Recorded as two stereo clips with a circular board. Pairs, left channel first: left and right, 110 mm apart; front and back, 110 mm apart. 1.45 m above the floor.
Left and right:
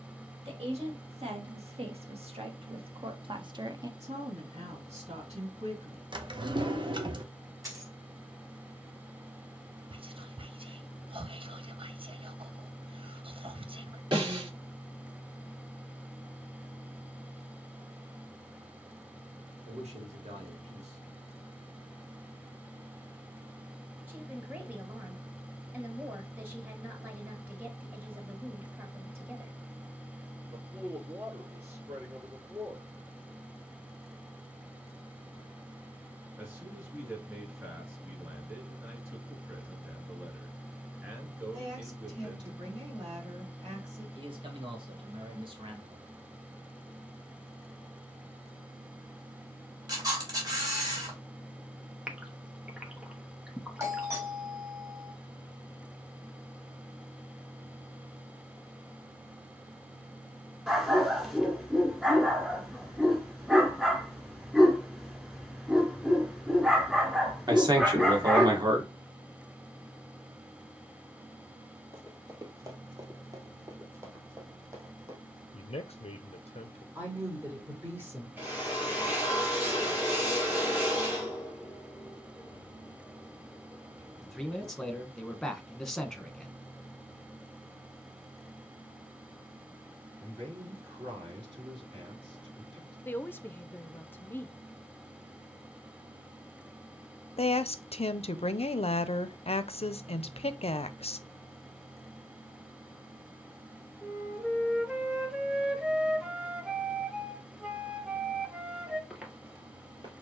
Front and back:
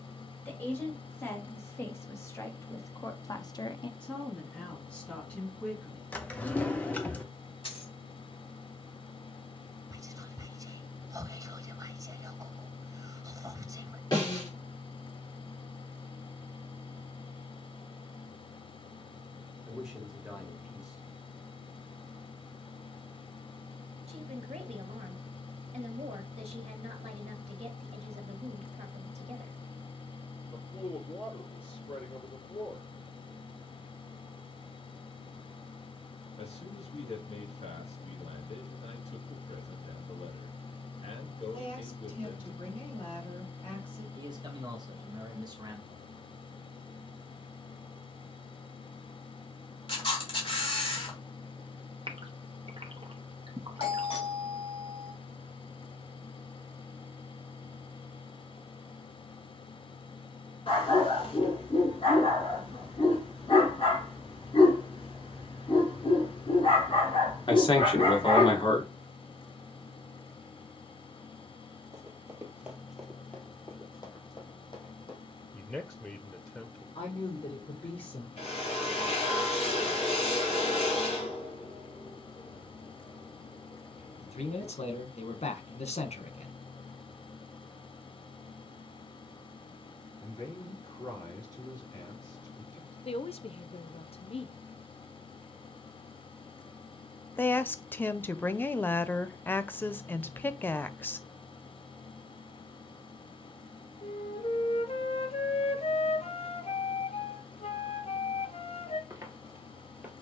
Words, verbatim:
The agent said his face was striped with court plaster and... Solomon Owl stopped him quickly. I wish there was a guy here, please. She had been greatly alarmed, and the more that she had not light enough to get the edges of the wound properly together. A pool of water was spreading over the floor. As soon as we had made fast, we landed, and I took the present and the letter. And going in with them... They asked him to bring a ladder, axe it... He is coming also to marry Miss Ramble. I thank you with all my heart. He next made an attempt. I knew that it would be so. Three minutes later, they were back in the center again. And then he cries to his aunts to protect. They always behave very well to me. They asked him to bring a ladder, axes, and pickaxe.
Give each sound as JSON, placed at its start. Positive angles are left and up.
{"t": 0.5, "sound": "a woman speaking", "azimuth_deg": -70, "distance_m": 2.5}
{"t": 4.0, "sound": "a woman speaking", "azimuth_deg": -75, "distance_m": 2.5}
{"t": 6.1, "sound": "a drawer", "azimuth_deg": -70, "distance_m": 0.7}
{"t": 7.6, "sound": "a dropped coin", "azimuth_deg": -30, "distance_m": 3.5}
{"t": 9.9, "sound": "whispering", "azimuth_deg": -125, "distance_m": 0.7}
{"t": 14.1, "sound": "a snare drum", "azimuth_deg": -50, "distance_m": 3.0}
{"t": 19.6, "sound": "a man speaking", "azimuth_deg": -95, "distance_m": 1.5}
{"t": 24.1, "sound": "a woman speaking", "azimuth_deg": -160, "distance_m": 2.0}
{"t": 30.5, "sound": "a man speaking", "azimuth_deg": -25, "distance_m": 4.0}
{"t": 36.4, "sound": "a man speaking", "azimuth_deg": -20, "distance_m": 2.5}
{"t": 41.5, "sound": "a woman speaking", "azimuth_deg": -40, "distance_m": 4.0}
{"t": 44.1, "sound": "a man speaking", "azimuth_deg": -130, "distance_m": 1.7}
{"t": 49.9, "sound": "a camera shutter", "azimuth_deg": -35, "distance_m": 2.5}
{"t": 52.1, "sound": "a gasp", "azimuth_deg": -170, "distance_m": 1.0}
{"t": 53.8, "sound": "a doorbell", "azimuth_deg": -25, "distance_m": 2.5}
{"t": 60.7, "sound": "a dog barking", "azimuth_deg": -5, "distance_m": 1.6}
{"t": 67.5, "sound": "a man speaking", "azimuth_deg": -40, "distance_m": 1.5}
{"t": 71.9, "sound": "running footsteps", "azimuth_deg": -140, "distance_m": 1.9}
{"t": 75.5, "sound": "a man speaking", "azimuth_deg": 90, "distance_m": 0.5}
{"t": 77.0, "sound": "a woman speaking", "azimuth_deg": -20, "distance_m": 4.0}
{"t": 78.4, "sound": "a drill", "azimuth_deg": -20, "distance_m": 3.0}
{"t": 84.2, "sound": "a man speaking", "azimuth_deg": 5, "distance_m": 1.1}
{"t": 90.2, "sound": "a man speaking", "azimuth_deg": -50, "distance_m": 3.0}
{"t": 93.0, "sound": "a woman speaking", "azimuth_deg": 20, "distance_m": 0.5}
{"t": 97.4, "sound": "a woman speaking", "azimuth_deg": 70, "distance_m": 0.5}
{"t": 104.0, "sound": "a flute", "azimuth_deg": -10, "distance_m": 0.8}
{"t": 109.1, "sound": "footsteps", "azimuth_deg": -170, "distance_m": 1.6}